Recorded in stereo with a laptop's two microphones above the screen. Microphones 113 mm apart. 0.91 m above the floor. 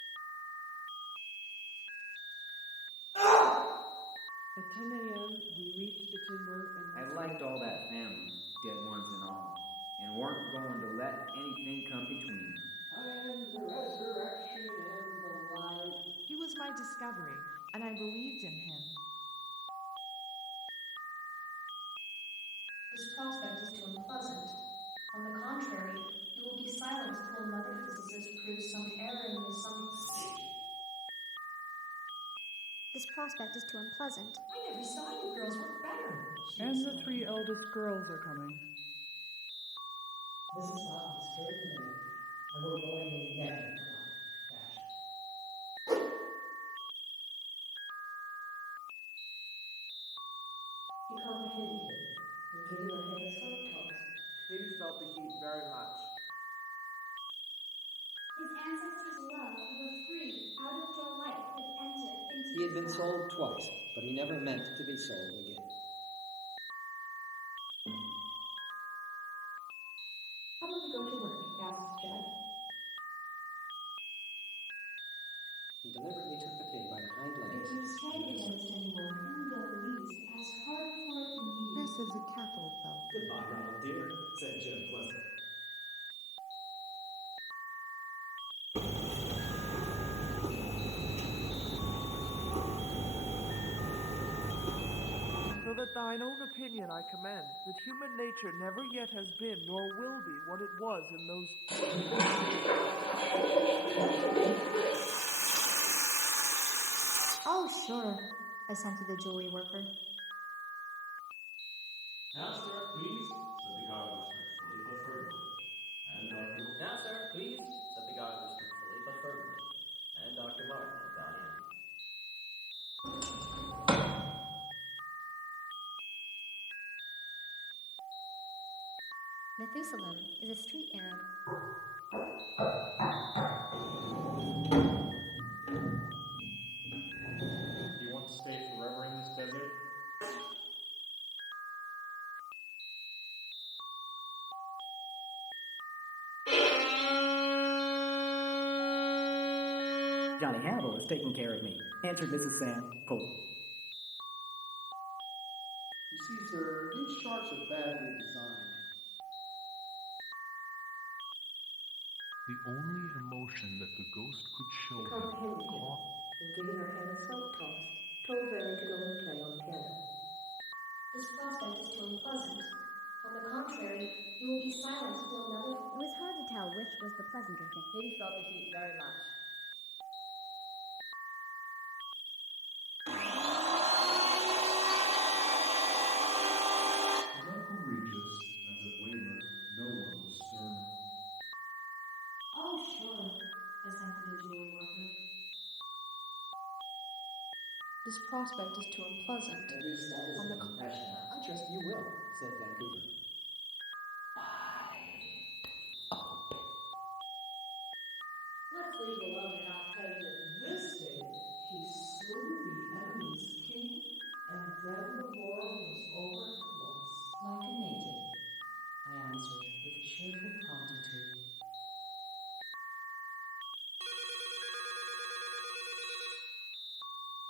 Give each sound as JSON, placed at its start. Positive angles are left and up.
{"t": 3.1, "sound": "a shout", "side_deg": 75, "distance_m": 3.5}
{"t": 4.6, "sound": "a woman speaking", "side_deg": -20, "distance_m": 0.7}
{"t": 7.0, "sound": "a man speaking", "side_deg": -15, "distance_m": 1.1}
{"t": 12.9, "sound": "a man speaking", "side_deg": 80, "distance_m": 7.0}
{"t": 16.3, "sound": "a woman speaking", "side_deg": 5, "distance_m": 0.8}
{"t": 22.9, "sound": "a woman speaking", "side_deg": 10, "distance_m": 5.0}
{"t": 29.9, "sound": "whispering", "side_deg": 65, "distance_m": 6.5}
{"t": 32.9, "sound": "a woman speaking", "side_deg": 25, "distance_m": 0.5}
{"t": 34.5, "sound": "a woman speaking", "side_deg": -5, "distance_m": 5.0}
{"t": 36.6, "sound": "a woman speaking", "side_deg": 15, "distance_m": 0.6}
{"t": 40.5, "sound": "a man speaking", "side_deg": 80, "distance_m": 4.0}
{"t": 45.9, "sound": "a whoosh", "side_deg": -35, "distance_m": 2.0}
{"t": 51.1, "sound": "a woman speaking", "side_deg": 70, "distance_m": 7.0}
{"t": 54.5, "sound": "a woman speaking", "side_deg": -25, "distance_m": 2.0}
{"t": 58.4, "sound": "a woman speaking", "side_deg": -70, "distance_m": 4.5}
{"t": 62.5, "sound": "a man speaking", "side_deg": -65, "distance_m": 1.4}
{"t": 67.9, "sound": "a guitar", "side_deg": -50, "distance_m": 4.5}
{"t": 70.6, "sound": "a woman speaking", "side_deg": 20, "distance_m": 3.5}
{"t": 75.8, "sound": "a man speaking", "side_deg": 45, "distance_m": 2.0}
{"t": 77.5, "sound": "a woman speaking", "side_deg": 70, "distance_m": 8.5}
{"t": 81.8, "sound": "a woman speaking", "side_deg": 35, "distance_m": 1.1}
{"t": 83.1, "sound": "a man speaking", "side_deg": 65, "distance_m": 3.0}
{"t": 88.8, "sound": "hammering", "side_deg": -65, "distance_m": 0.9}
{"t": 95.7, "sound": "a woman speaking", "side_deg": 15, "distance_m": 0.5}
{"t": 101.7, "sound": "dishes clattering", "side_deg": 55, "distance_m": 2.0}
{"t": 104.9, "sound": "a drill", "side_deg": -25, "distance_m": 0.8}
{"t": 107.5, "sound": "a woman speaking", "side_deg": -30, "distance_m": 0.8}
{"t": 112.3, "sound": "a man speaking", "side_deg": 30, "distance_m": 6.5}
{"t": 116.8, "sound": "a man speaking", "side_deg": -20, "distance_m": 3.5}
{"t": 123.0, "sound": "a sliding door", "side_deg": -45, "distance_m": 1.5}
{"t": 129.6, "sound": "a woman speaking", "side_deg": 0, "distance_m": 1.3}
{"t": 131.5, "sound": "knocking", "side_deg": 90, "distance_m": 6.0}
{"t": 133.7, "sound": "a sliding door", "side_deg": 70, "distance_m": 1.6}
{"t": 138.0, "sound": "a man speaking", "side_deg": 45, "distance_m": 1.7}
{"t": 140.2, "sound": "a snare drum", "side_deg": -25, "distance_m": 4.0}
{"t": 146.5, "sound": "a violin", "side_deg": 85, "distance_m": 1.6}
{"t": 150.4, "sound": "a man speaking", "side_deg": 15, "distance_m": 1.1}
{"t": 156.1, "sound": "a man speaking", "side_deg": -55, "distance_m": 1.8}
{"t": 162.5, "sound": "a man speaking", "side_deg": 10, "distance_m": 0.6}
{"t": 165.0, "sound": "a woman speaking", "side_deg": -25, "distance_m": 1.9}
{"t": 171.1, "sound": "a woman speaking", "side_deg": 55, "distance_m": 4.5}
{"t": 175.9, "sound": "a woman speaking", "side_deg": 25, "distance_m": 0.5}
{"t": 177.9, "sound": "a woman speaking", "side_deg": -40, "distance_m": 1.3}
{"t": 183.1, "sound": "a blender", "side_deg": -65, "distance_m": 1.0}
{"t": 187.3, "sound": "a man speaking", "side_deg": 15, "distance_m": 2.0}
{"t": 192.5, "sound": "a woman speaking", "side_deg": 85, "distance_m": 7.5}
{"t": 198.1, "sound": "a woman speaking", "side_deg": 40, "distance_m": 1.3}
{"t": 199.7, "sound": "a man speaking", "side_deg": -55, "distance_m": 6.0}
{"t": 201.3, "sound": "a man speaking", "side_deg": -40, "distance_m": 1.8}
{"t": 204.4, "sound": "whispering", "side_deg": 50, "distance_m": 0.7}
{"t": 208.7, "sound": "a woman speaking", "side_deg": 50, "distance_m": 3.0}
{"t": 210.4, "sound": "a woman speaking", "side_deg": 80, "distance_m": 8.0}
{"t": 217.4, "sound": "a woman speaking", "side_deg": -50, "distance_m": 4.0}
{"t": 224.0, "sound": "a ringtone", "side_deg": -70, "distance_m": 0.9}